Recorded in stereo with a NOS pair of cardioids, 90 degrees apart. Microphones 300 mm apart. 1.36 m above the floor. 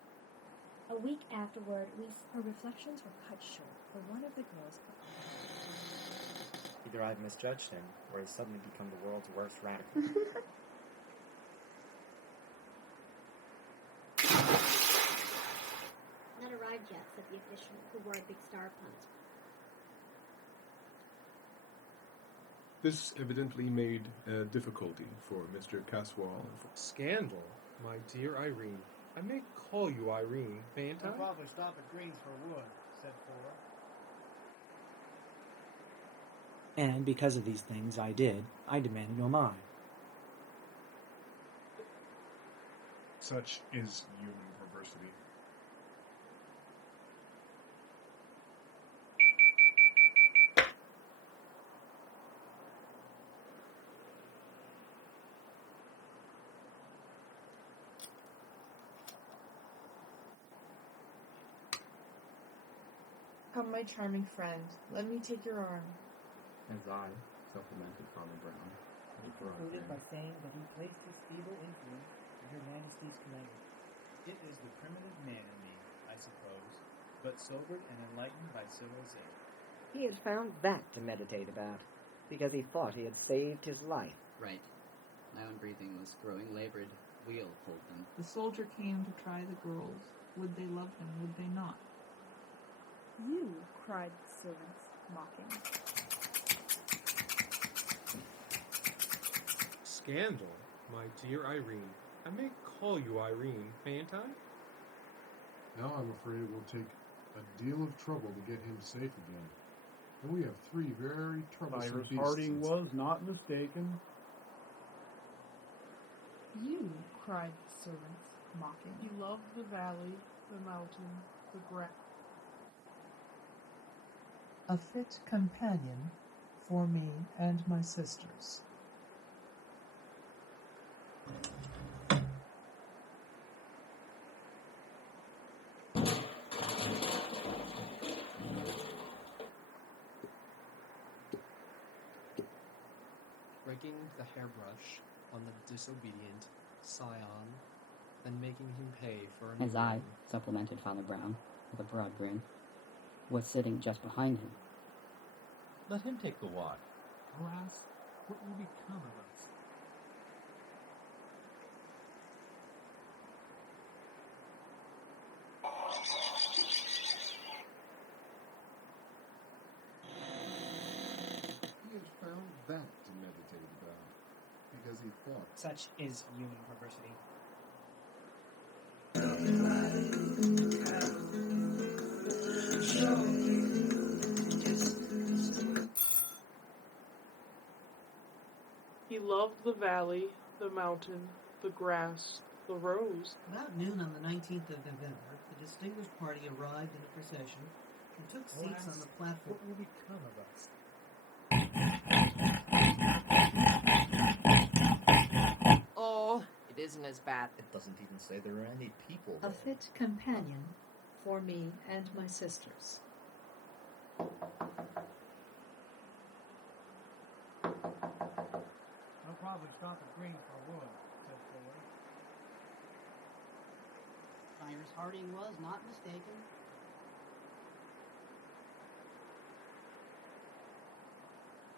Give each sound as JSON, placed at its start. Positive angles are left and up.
{"t": 0.9, "sound": "a woman speaking", "azimuth_deg": -20, "distance_m": 0.9}
{"t": 2.3, "sound": "a woman speaking", "azimuth_deg": 55, "distance_m": 0.6}
{"t": 5.0, "sound": "a cupboard door", "azimuth_deg": 20, "distance_m": 1.1}
{"t": 6.8, "sound": "a man speaking", "azimuth_deg": -30, "distance_m": 0.8}
{"t": 9.9, "sound": "laughter", "azimuth_deg": -10, "distance_m": 0.6}
{"t": 14.2, "sound": "a splash", "azimuth_deg": -70, "distance_m": 0.7}
{"t": 16.4, "sound": "a woman speaking", "azimuth_deg": -20, "distance_m": 0.7}
{"t": 18.1, "sound": "a finger snap", "azimuth_deg": -10, "distance_m": 0.9}
{"t": 22.8, "sound": "a man speaking", "azimuth_deg": 50, "distance_m": 0.8}
{"t": 26.8, "sound": "a man speaking", "azimuth_deg": -30, "distance_m": 0.7}
{"t": 31.0, "sound": "a man speaking", "azimuth_deg": 25, "distance_m": 1.1}
{"t": 36.8, "sound": "a man speaking", "azimuth_deg": -25, "distance_m": 0.6}
{"t": 41.8, "sound": "a cowbell", "azimuth_deg": 20, "distance_m": 0.8}
{"t": 43.2, "sound": "a man speaking", "azimuth_deg": 55, "distance_m": 1.0}
{"t": 49.2, "sound": "an alarm", "azimuth_deg": -20, "distance_m": 0.8}
{"t": 50.6, "sound": "tapping", "azimuth_deg": 40, "distance_m": 0.8}
{"t": 58.0, "sound": "tape being pulled", "azimuth_deg": 40, "distance_m": 0.8}
{"t": 63.5, "sound": "a woman speaking", "azimuth_deg": -10, "distance_m": 0.8}
{"t": 66.7, "sound": "a man speaking", "azimuth_deg": 55, "distance_m": 1.0}
{"t": 69.2, "sound": "a man speaking", "azimuth_deg": -5, "distance_m": 0.9}
{"t": 74.2, "sound": "a man speaking", "azimuth_deg": 30, "distance_m": 1.1}
{"t": 79.9, "sound": "a man speaking", "azimuth_deg": -5, "distance_m": 0.8}
{"t": 84.4, "sound": "a man speaking", "azimuth_deg": -55, "distance_m": 0.7}
{"t": 88.2, "sound": "a woman speaking", "azimuth_deg": 20, "distance_m": 1.2}
{"t": 93.2, "sound": "a woman speaking", "azimuth_deg": 10, "distance_m": 0.6}
{"t": 95.5, "sound": "scissors", "azimuth_deg": 60, "distance_m": 0.5}
{"t": 99.8, "sound": "a man speaking", "azimuth_deg": -45, "distance_m": 0.7}
{"t": 105.8, "sound": "a man speaking", "azimuth_deg": 25, "distance_m": 1.1}
{"t": 111.7, "sound": "a man speaking", "azimuth_deg": 5, "distance_m": 1.0}
{"t": 116.5, "sound": "a woman speaking", "azimuth_deg": 15, "distance_m": 1.3}
{"t": 119.0, "sound": "a woman speaking", "azimuth_deg": 15, "distance_m": 1.3}
{"t": 124.7, "sound": "a woman speaking", "azimuth_deg": 10, "distance_m": 1.2}
{"t": 131.3, "sound": "a sliding door", "azimuth_deg": -45, "distance_m": 0.8}
{"t": 135.9, "sound": "crushing", "azimuth_deg": 20, "distance_m": 0.5}
{"t": 140.2, "sound": "a pop", "azimuth_deg": 35, "distance_m": 0.7}
{"t": 143.7, "sound": "a man speaking", "azimuth_deg": 65, "distance_m": 0.7}
{"t": 149.6, "sound": "a man speaking", "azimuth_deg": 20, "distance_m": 0.7}
{"t": 155.9, "sound": "a man speaking", "azimuth_deg": -15, "distance_m": 0.8}
{"t": 157.3, "sound": "a man speaking", "azimuth_deg": 10, "distance_m": 1.3}
{"t": 165.6, "sound": "a bird", "azimuth_deg": 25, "distance_m": 0.8}
{"t": 170.0, "sound": "a cupboard door", "azimuth_deg": -20, "distance_m": 0.5}
{"t": 171.8, "sound": "a man speaking", "azimuth_deg": -55, "distance_m": 0.8}
{"t": 175.6, "sound": "a man speaking", "azimuth_deg": 0, "distance_m": 0.9}
{"t": 179.1, "sound": "a guitar", "azimuth_deg": 45, "distance_m": 1.1}
{"t": 185.9, "sound": "a doorbell", "azimuth_deg": 15, "distance_m": 1.2}
{"t": 189.1, "sound": "a woman speaking", "azimuth_deg": 5, "distance_m": 0.9}
{"t": 193.5, "sound": "a man speaking", "azimuth_deg": 20, "distance_m": 1.2}
{"t": 198.5, "sound": "a man speaking", "azimuth_deg": -20, "distance_m": 0.8}
{"t": 201.5, "sound": "sawing", "azimuth_deg": 10, "distance_m": 1.3}
{"t": 206.0, "sound": "a woman speaking", "azimuth_deg": 0, "distance_m": 0.7}
{"t": 207.6, "sound": "a man speaking", "azimuth_deg": -30, "distance_m": 0.8}
{"t": 209.4, "sound": "a woman speaking", "azimuth_deg": 35, "distance_m": 0.9}
{"t": 214.2, "sound": "knocking", "azimuth_deg": -5, "distance_m": 0.6}
{"t": 219.2, "sound": "a man speaking", "azimuth_deg": 5, "distance_m": 1.3}
{"t": 224.6, "sound": "a man speaking", "azimuth_deg": 0, "distance_m": 1.1}